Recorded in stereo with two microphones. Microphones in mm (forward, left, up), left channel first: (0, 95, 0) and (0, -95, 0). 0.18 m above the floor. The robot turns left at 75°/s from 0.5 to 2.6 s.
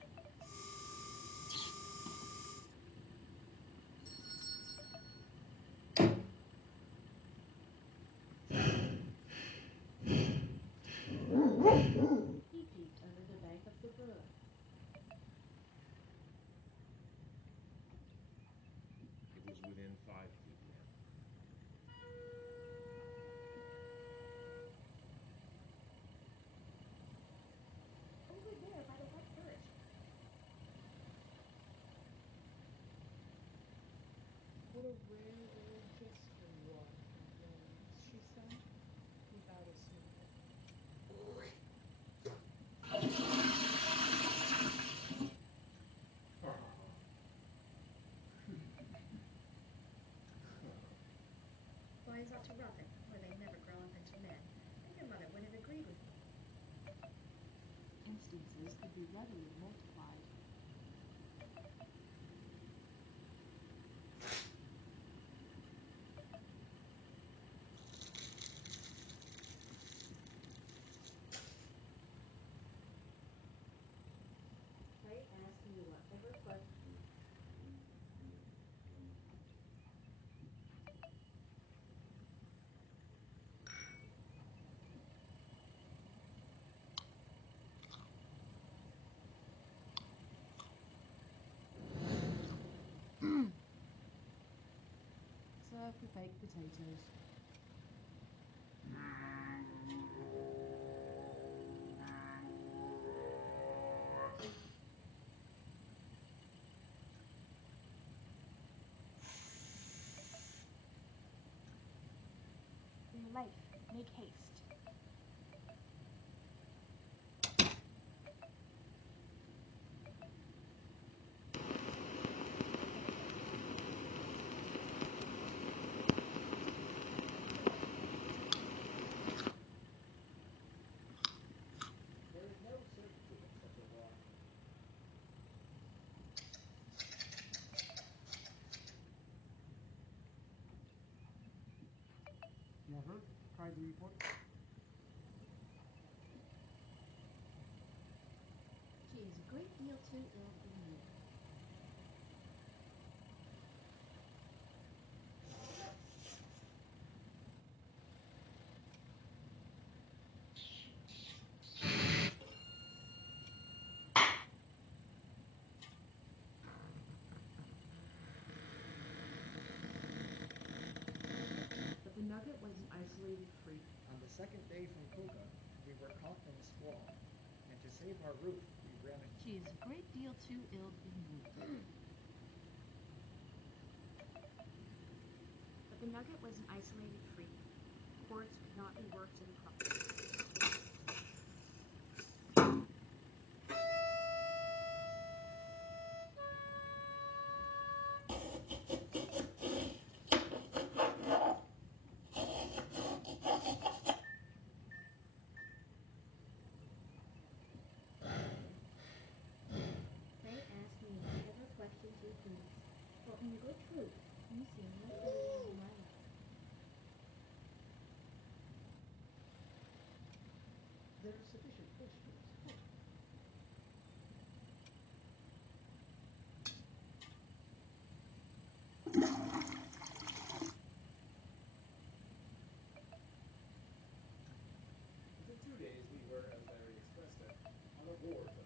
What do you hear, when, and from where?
1.5 s a squeak: 25° left (ahead or behind), 0.8 m
4.0 s a doorbell: 20° left (ahead or behind), 1.5 m
6.0 s a door slam: 45° right (ahead or behind), 2.5 m
8.5 s breathing: 45° right (ahead or behind), 1.4 m
11.1 s a dog barking: 30° left (ahead or behind), 3 m
12.5 s a woman speaking: 30° left (ahead or behind), 7 m
19.4 s a man speaking: 65° right (ahead or behind), 3.5 m
21.9 s a flute: 45° left (ahead or behind), 8.5 m
28.3 s a woman speaking: 25° left (ahead or behind), 8.5 m
34.7 s a woman speaking: 60° right (ahead or behind), 3.5 m
41.1 s throat clearing: 65° right (ahead or behind), 7.5 m
42.8 s a toilet flushing: 30° right (ahead or behind), 1.3 m
46.4 s laughter: 50° left (ahead or behind), 7.5 m
52.1 s a woman speaking: 60° left (ahead or behind), 3 m
58.0 s a woman speaking: 25° left (ahead or behind), 1.8 m
64.2 s tearing paper: 60° right (ahead or behind), 3.5 m
67.8 s crumpling: 70° right (ahead or behind), 0.9 m
71.3 s footsteps: 45° left (ahead or behind), 9.5 m
75.0 s a woman speaking: 30° left (ahead or behind), 10 m
76.7 s a whoosh: 60° right (ahead or behind), 5 m
83.7 s a rattle: 60° left (ahead or behind), 7 m
87.0 s chewing: 30° left (ahead or behind), 0.6 m
91.7 s a whoosh: 25° right (ahead or behind), 0.8 m
93.2 s throat clearing: 15° right (ahead or behind), 0.5 m
95.6 s a woman speaking: 15° left (ahead or behind), 1.4 m
98.8 s singing: 65° left (ahead or behind), 7.5 m
104.4 s a snare drum: 20° left (ahead or behind), 2.5 m
109.2 s a hiss: 60° right (ahead or behind), 2 m
113.1 s a woman speaking: 5° right (ahead or behind), 1.1 m
117.4 s a door slam: 40° right (ahead or behind), 1.1 m
121.5 s a pop: 40° left (ahead or behind), 0.7 m
128.5 s chewing: 5° right (ahead or behind), 1.0 m
132.3 s a man speaking: 40° left (ahead or behind), 4 m
136.4 s scissors: 60° right (ahead or behind), 6 m
142.9 s a man speaking: 15° right (ahead or behind), 1.7 m
144.2 s a clap: 60° right (ahead or behind), 2.5 m
149.1 s a woman speaking: 70° right (ahead or behind), 5.5 m
155.4 s a zipper: 40° right (ahead or behind), 6 m
160.6 s an explosion: 65° right (ahead or behind), 1.1 m
162.4 s a violin: 25° right (ahead or behind), 4 m
164.2 s a clap: 5° left (ahead or behind), 1.2 m
166.6 s a cupboard door: 65° right (ahead or behind), 1.1 m
172.1 s a woman speaking: 10° right (ahead or behind), 2.5 m
174.1 s a man speaking: 65° right (ahead or behind), 3.5 m
179.4 s a woman speaking: 5° left (ahead or behind), 1.1 m
181.6 s throat clearing: 70° left (ahead or behind), 5 m
185.9 s a woman speaking: 10° right (ahead or behind), 1.6 m
189.8 s a thud: 10° left (ahead or behind), 0.6 m
193.7 s a violin: 70° right (ahead or behind), 6.5 m
196.4 s a flute: 65° right (ahead or behind), 2.5 m
198.3 s chopping: 45° right (ahead or behind), 2.0 m
204.2 s a microwave: 50° left (ahead or behind), 9.5 m
208.2 s breathing: 70° left (ahead or behind), 5.5 m
210.4 s a woman speaking: 70° right (ahead or behind), 3 m
215.1 s a bird: 40° left (ahead or behind), 1.1 m
221.2 s a man speaking: 50° left (ahead or behind), 7 m
226.7 s dishes clattering: 15° right (ahead or behind), 1.0 m
229.1 s a toilet flushing: 15° right (ahead or behind), 0.6 m
235.4 s a man speaking: 45° left (ahead or behind), 10 m